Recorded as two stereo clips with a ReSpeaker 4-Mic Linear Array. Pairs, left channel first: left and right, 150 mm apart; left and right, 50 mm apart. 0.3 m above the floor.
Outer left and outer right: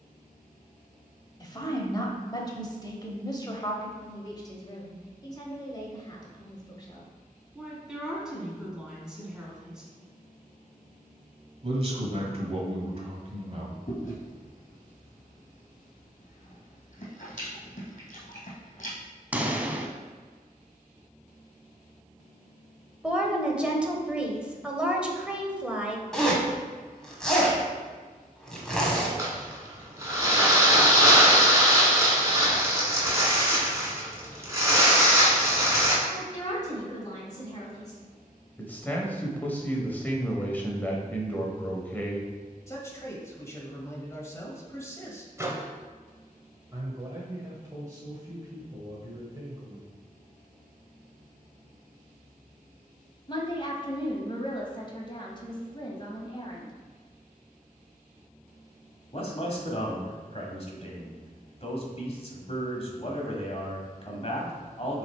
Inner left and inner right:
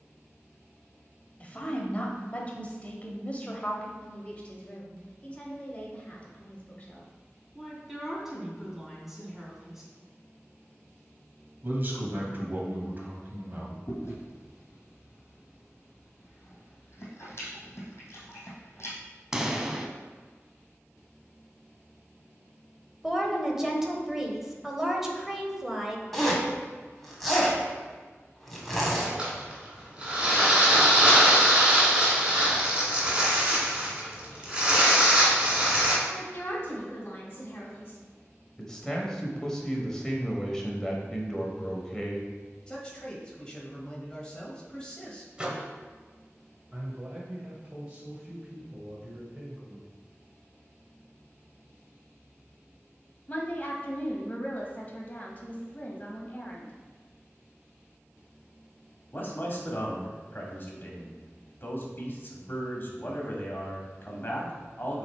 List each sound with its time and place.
1.4 s a woman speaking: 30° left (ahead or behind), 1.1 m
4.0 s a woman speaking: 30° left (ahead or behind), 1.5 m
7.5 s a woman speaking: 5° right (ahead or behind), 2.5 m
11.6 s a man speaking: 45° right (ahead or behind), 1.5 m
13.9 s chewing: 55° left (ahead or behind), 2.5 m
19.3 s a pop: 10° right (ahead or behind), 0.7 m
23.0 s a woman speaking: 5° right (ahead or behind), 1.1 m
26.1 s a zipper: 5° left (ahead or behind), 1.4 m
29.2 s crumpling: 20° right (ahead or behind), 2.0 m
36.0 s a woman speaking: 30° left (ahead or behind), 1.6 m
38.6 s a man speaking: 15° left (ahead or behind), 1.0 m
42.7 s a man speaking: 20° left (ahead or behind), 1.5 m
45.4 s a microwave: 20° right (ahead or behind), 0.9 m
46.7 s a man speaking: 25° right (ahead or behind), 1.3 m
53.3 s a woman speaking: 35° left (ahead or behind), 1.5 m
59.1 s a man speaking: 45° left (ahead or behind), 1.5 m